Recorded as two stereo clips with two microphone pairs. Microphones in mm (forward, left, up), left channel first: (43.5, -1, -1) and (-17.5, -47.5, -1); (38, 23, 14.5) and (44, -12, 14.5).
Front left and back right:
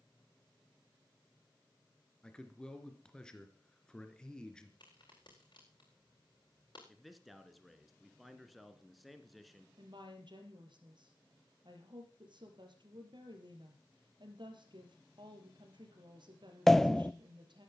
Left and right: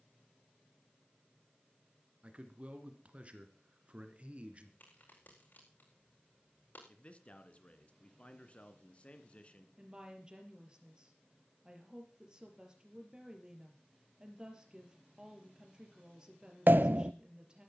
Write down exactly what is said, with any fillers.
I could dwell with pleasure for an age. If this doubt is raised, we find ourselves in the same position. In my ingenuousness, I hoped that Sylvester would marry Lena, and thus give all the country girls a better position in the town.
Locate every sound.
2.2 s a man speaking: 40° right, 2.5 m
4.8 s a crack: 65° left, 9 m
6.9 s a man speaking: 130° left, 1.8 m
9.8 s a woman speaking: 150° right, 4 m
16.7 s a pop: 50° right, 0.6 m